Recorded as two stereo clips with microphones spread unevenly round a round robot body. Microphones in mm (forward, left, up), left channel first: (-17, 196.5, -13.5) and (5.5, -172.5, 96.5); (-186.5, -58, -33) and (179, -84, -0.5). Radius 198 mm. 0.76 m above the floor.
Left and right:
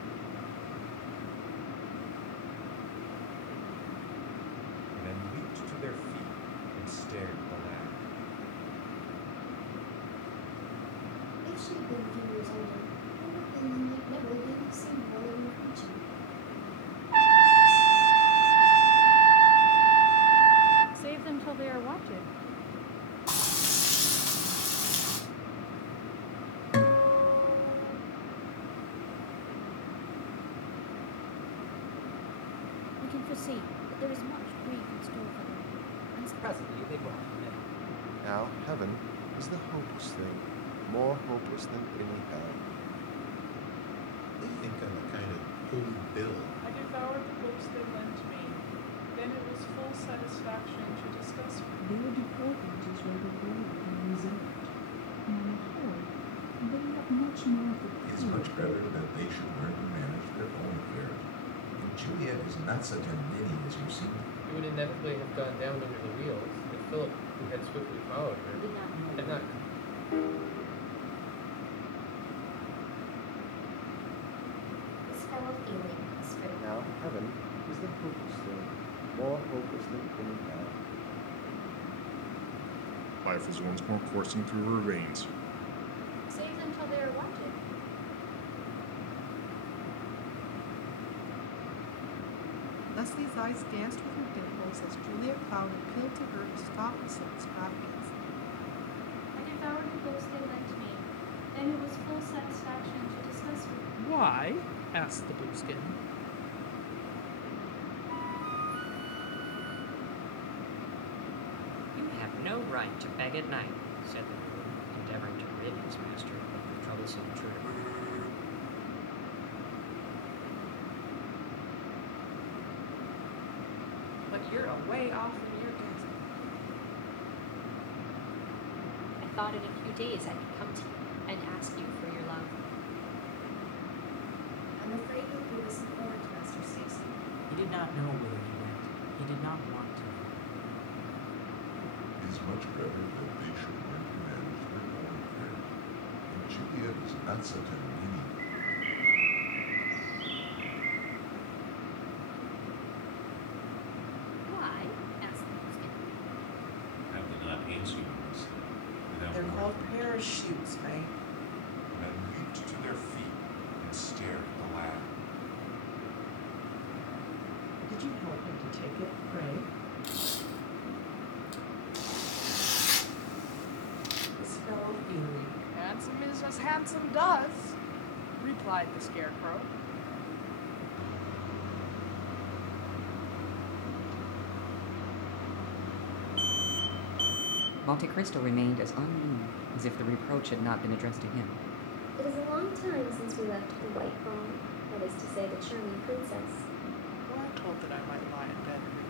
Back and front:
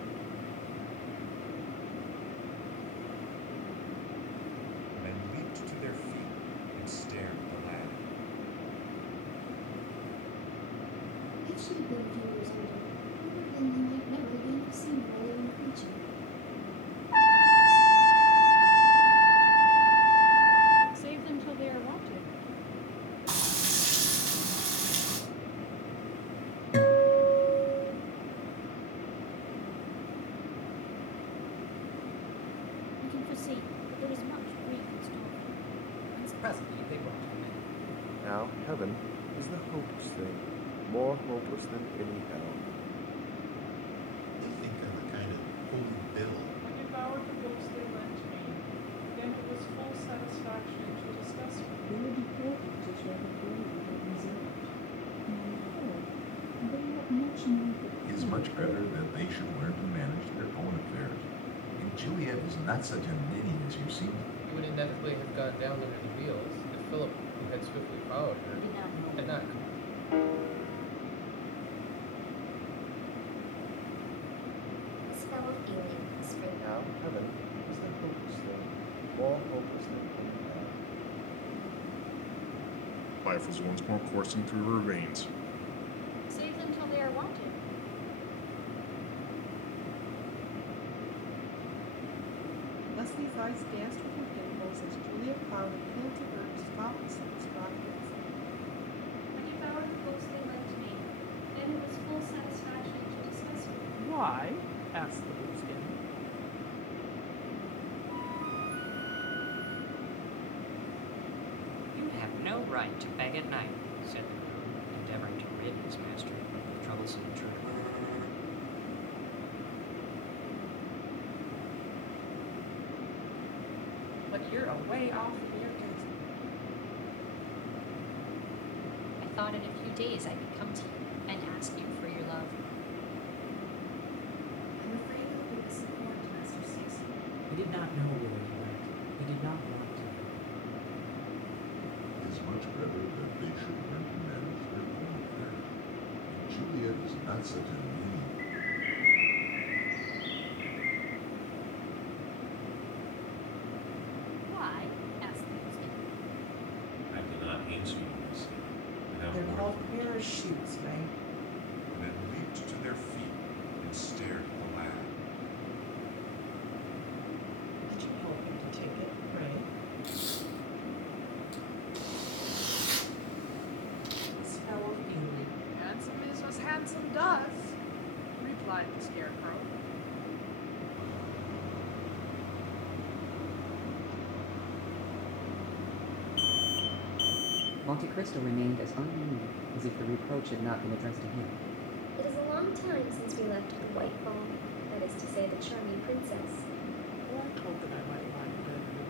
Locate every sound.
5.0 s a man speaking: 5° left, 3.5 m
11.4 s a woman speaking: 125° left, 3.5 m
17.1 s a trumpet: 120° right, 1.0 m
20.9 s a woman speaking: 135° left, 0.9 m
23.3 s frying: 60° left, 6.5 m
26.7 s a guitar: 100° left, 2.5 m
33.0 s a woman speaking: 140° left, 1.4 m
36.4 s a man speaking: 175° left, 3 m
38.2 s a man speaking: 90° right, 0.8 m
44.4 s a man speaking: 35° left, 2.5 m
46.6 s a woman speaking: 75° left, 3.5 m
51.8 s a woman speaking: 110° left, 1.6 m
58.0 s a man speaking: 155° left, 5 m
64.5 s a man speaking: 10° left, 3 m
68.5 s a man speaking: 140° right, 1.8 m
70.1 s a piano: 160° left, 0.5 m
75.1 s a woman speaking: 10° left, 4.5 m
76.6 s a man speaking: 10° left, 1.0 m
83.2 s a man speaking: 150° right, 1.0 m
86.3 s a woman speaking: 145° right, 3.5 m
92.9 s a woman speaking: 75° left, 1.4 m
99.4 s a woman speaking: 55° left, 6 m
104.0 s a woman speaking: 85° left, 0.6 m
108.1 s a flute: 30° left, 6 m
112.0 s a man speaking: 30° right, 1.5 m
117.6 s typing on a keyboard: 35° left, 8 m
124.3 s a woman speaking: 140° left, 2.5 m
129.2 s a woman speaking: 175° left, 3 m
134.8 s a woman speaking: 110° left, 5 m
137.5 s a man speaking: 65° left, 2 m
142.2 s a man speaking: 95° left, 4 m
148.4 s a bird: 170° right, 0.8 m
154.4 s a woman speaking: 35° left, 1.7 m
157.1 s a man speaking: 50° left, 9.5 m
159.3 s a woman speaking: 75° left, 3.5 m
161.9 s a man speaking: 110° left, 4.5 m
167.9 s a woman speaking: 10° left, 6.5 m
170.0 s tape being pulled: 110° left, 2.5 m
171.9 s a zipper: 75° left, 1.7 m
174.4 s a woman speaking: 30° left, 7 m
175.8 s a woman speaking: 120° left, 1.3 m
181.0 s a microwave: 130° left, 1.7 m
186.4 s an alarm: 165° right, 3.5 m
187.8 s a man speaking: 80° left, 0.9 m
192.2 s a woman speaking: straight ahead, 2 m
197.3 s a woman speaking: 100° left, 1.6 m